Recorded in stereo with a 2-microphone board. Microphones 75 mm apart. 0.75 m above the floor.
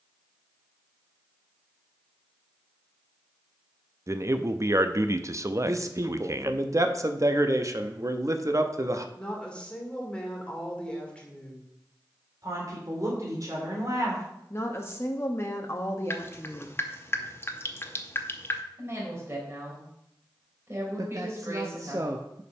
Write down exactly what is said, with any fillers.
Then it will be our duty to This select if we people, from can. the depths of degradation, were lifted up to the h Not a single man all the afternoon. Pond people looked at each other and laughed. Not a single man all the afternoon. The man was dead now. There would But be that's not disgrace if that so.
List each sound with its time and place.
4.1 s a man speaking: 40° right (ahead or behind), 0.5 m
5.7 s a man speaking: 45° right (ahead or behind), 0.7 m
9.2 s a woman speaking: 15° left (ahead or behind), 2 m
12.4 s a woman speaking: 50° right (ahead or behind), 3 m
14.5 s a woman speaking: 35° left (ahead or behind), 0.8 m
16.1 s dripping: 30° left (ahead or behind), 0.7 m
18.8 s a woman speaking: 35° right (ahead or behind), 3 m
21.0 s a man speaking: 45° right (ahead or behind), 0.6 m